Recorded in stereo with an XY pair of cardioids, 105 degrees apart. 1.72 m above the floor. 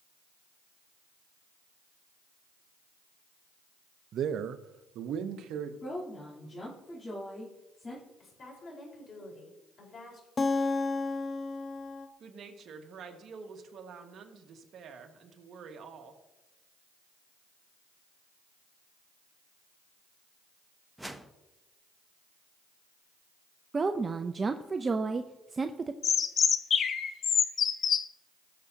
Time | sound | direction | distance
4.1 | a man speaking | 60° right | 0.5 m
5.8 | a woman speaking | 30° left | 3 m
8.2 | a woman speaking | 40° left | 4.5 m
10.4 | a guitar | 30° left | 0.8 m
12.2 | a woman speaking | 60° right | 1.5 m
21.0 | a whoosh | 5° right | 0.7 m
23.7 | a woman speaking | 30° right | 0.5 m
26.0 | a bird | 50° left | 0.8 m